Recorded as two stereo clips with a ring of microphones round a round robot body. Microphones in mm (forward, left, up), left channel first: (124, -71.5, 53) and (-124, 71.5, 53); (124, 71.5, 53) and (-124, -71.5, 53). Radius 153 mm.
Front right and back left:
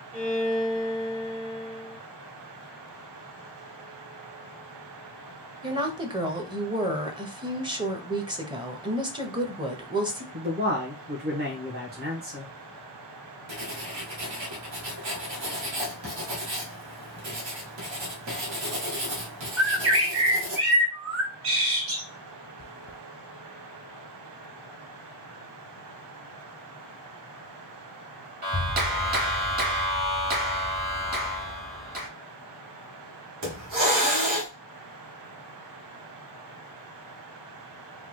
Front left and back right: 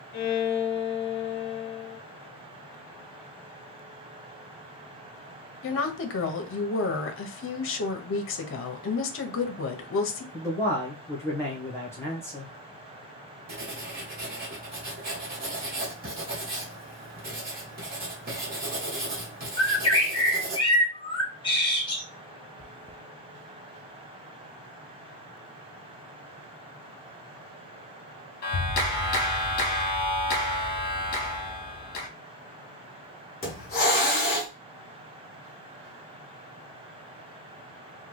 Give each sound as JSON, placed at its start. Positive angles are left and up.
{"t": 0.1, "sound": "a violin", "azimuth_deg": 85, "distance_m": 0.7}
{"t": 5.6, "sound": "a woman speaking", "azimuth_deg": 75, "distance_m": 0.8}
{"t": 10.3, "sound": "a man speaking", "azimuth_deg": 110, "distance_m": 1.1}
{"t": 13.5, "sound": "writing", "azimuth_deg": 150, "distance_m": 1.3}
{"t": 19.6, "sound": "a bird", "azimuth_deg": 105, "distance_m": 0.9}
{"t": 22.6, "sound": "chewing", "azimuth_deg": -50, "distance_m": 0.6}
{"t": 28.4, "sound": "a clap", "azimuth_deg": 90, "distance_m": 1.4}
{"t": 33.4, "sound": "a hiss", "azimuth_deg": 90, "distance_m": 1.5}